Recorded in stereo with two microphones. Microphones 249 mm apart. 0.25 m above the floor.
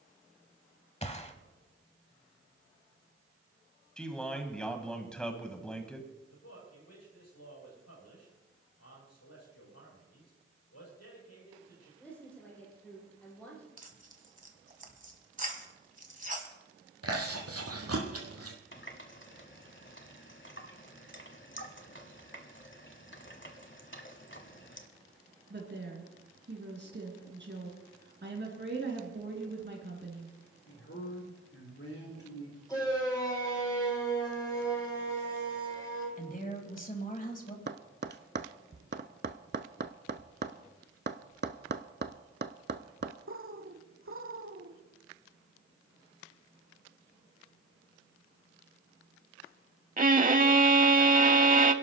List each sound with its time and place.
1.0 s a gunshot: 25° left (ahead or behind), 0.9 m
4.0 s a man speaking: 5° left (ahead or behind), 1.5 m
6.3 s a man speaking: 80° left, 7 m
12.0 s a woman speaking: 5° left (ahead or behind), 7.5 m
13.8 s tearing paper: 35° right (ahead or behind), 1.5 m
17.0 s chewing: 70° right (ahead or behind), 1.7 m
18.7 s a running tap: 50° left (ahead or behind), 1.1 m
25.5 s a woman speaking: 45° right (ahead or behind), 3 m
30.7 s a man speaking: 65° left (ahead or behind), 4.5 m
32.7 s a shout: 15° left (ahead or behind), 8 m
36.2 s a woman speaking: 35° left (ahead or behind), 1.6 m
37.7 s tapping: 45° right (ahead or behind), 0.5 m
43.3 s a bird: 55° right (ahead or behind), 0.8 m
50.0 s a violin: 35° right (ahead or behind), 0.6 m